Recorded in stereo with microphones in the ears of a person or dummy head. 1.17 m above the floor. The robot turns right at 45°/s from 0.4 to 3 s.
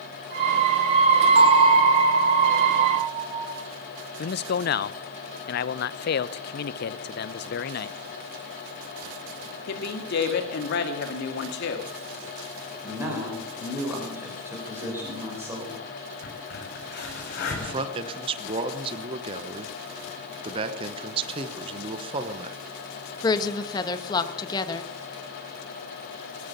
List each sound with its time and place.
1.4 s a bell: 95° right, 9.5 m; by 3.5 s 25° right, 9.5 m
4.2 s a man speaking: 55° left (ahead or behind), 0.7 m
9.7 s a woman speaking: 65° left (ahead or behind), 1.9 m
12.8 s a man speaking: 10° right (ahead or behind), 5.5 m
16.2 s a crack: 65° left (ahead or behind), 4 m
17.6 s a man speaking: 30° right (ahead or behind), 0.9 m
23.2 s a woman speaking: 25° left (ahead or behind), 1.1 m